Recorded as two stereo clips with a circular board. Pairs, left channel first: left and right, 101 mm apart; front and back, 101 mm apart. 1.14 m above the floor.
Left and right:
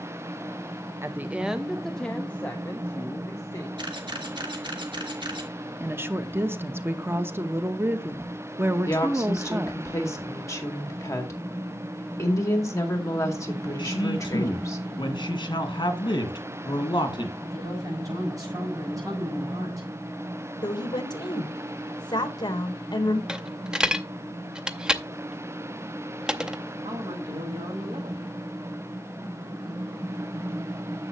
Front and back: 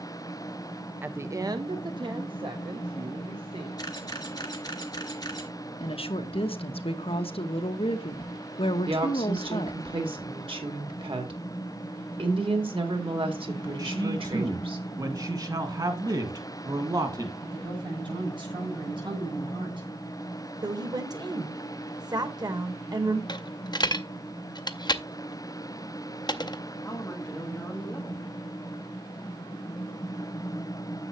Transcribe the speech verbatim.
At the end of the ten seconds, you will see. In a short distance, we crossed a little river where were the two old stood complacently chewing the cud. Indians never molested British fur traders. When she shall have lived, were allotted. Little Van John was stronger in tongue than in heart. So he went in, sat down, and rem-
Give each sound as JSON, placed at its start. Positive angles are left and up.
{"t": 1.0, "sound": "a woman speaking", "azimuth_deg": -125, "distance_m": 0.5}
{"t": 3.8, "sound": "a camera shutter", "azimuth_deg": -50, "distance_m": 1.7}
{"t": 5.8, "sound": "a woman speaking", "azimuth_deg": -25, "distance_m": 0.9}
{"t": 8.9, "sound": "a woman speaking", "azimuth_deg": 150, "distance_m": 2.0}
{"t": 13.8, "sound": "a man speaking", "azimuth_deg": 130, "distance_m": 2.0}
{"t": 17.4, "sound": "a woman speaking", "azimuth_deg": -145, "distance_m": 7.0}
{"t": 20.6, "sound": "a woman speaking", "azimuth_deg": 135, "distance_m": 1.4}
{"t": 23.3, "sound": "a dropped coin", "azimuth_deg": -10, "distance_m": 0.6}
{"t": 26.8, "sound": "a man speaking", "azimuth_deg": -65, "distance_m": 1.7}